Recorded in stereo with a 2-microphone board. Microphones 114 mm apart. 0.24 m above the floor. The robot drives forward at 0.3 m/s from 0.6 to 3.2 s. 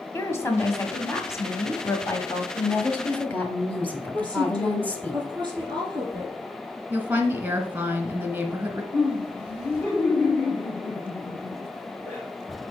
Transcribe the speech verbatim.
Here are some bisected maps, maybe, replied Both. The never-to-be-forgotten music of Father and Speak. Of course we all hope it. You'll find the air fine and the neighborhood.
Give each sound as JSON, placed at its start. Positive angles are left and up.
{"t": 0.1, "sound": "a woman speaking", "side_deg": 20, "distance_m": 1.5}
{"t": 2.5, "sound": "a woman speaking", "side_deg": 15, "distance_m": 1.3}
{"t": 4.1, "sound": "a woman speaking", "side_deg": -35, "distance_m": 3.0}
{"t": 6.9, "sound": "a woman speaking", "side_deg": -20, "distance_m": 1.3}
{"t": 8.9, "sound": "laughter", "side_deg": -10, "distance_m": 4.0}